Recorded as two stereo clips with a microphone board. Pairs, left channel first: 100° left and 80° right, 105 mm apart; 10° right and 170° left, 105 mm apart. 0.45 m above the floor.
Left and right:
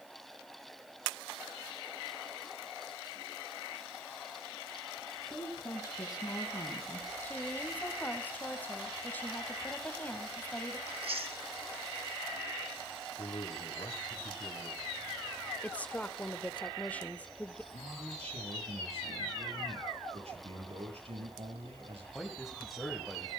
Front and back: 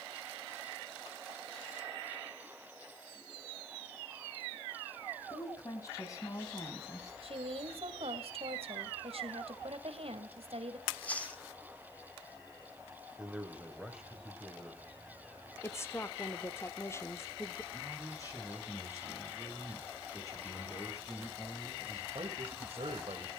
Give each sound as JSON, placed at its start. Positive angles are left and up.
{"t": 5.3, "sound": "a woman speaking", "azimuth_deg": 45, "distance_m": 4.0}
{"t": 7.2, "sound": "a woman speaking", "azimuth_deg": 170, "distance_m": 2.0}
{"t": 10.9, "sound": "chewing", "azimuth_deg": -85, "distance_m": 2.0}
{"t": 13.2, "sound": "a man speaking", "azimuth_deg": 85, "distance_m": 2.5}
{"t": 15.6, "sound": "a woman speaking", "azimuth_deg": 35, "distance_m": 1.0}
{"t": 17.7, "sound": "a man speaking", "azimuth_deg": -70, "distance_m": 8.5}
{"t": 22.1, "sound": "a man speaking", "azimuth_deg": -170, "distance_m": 2.0}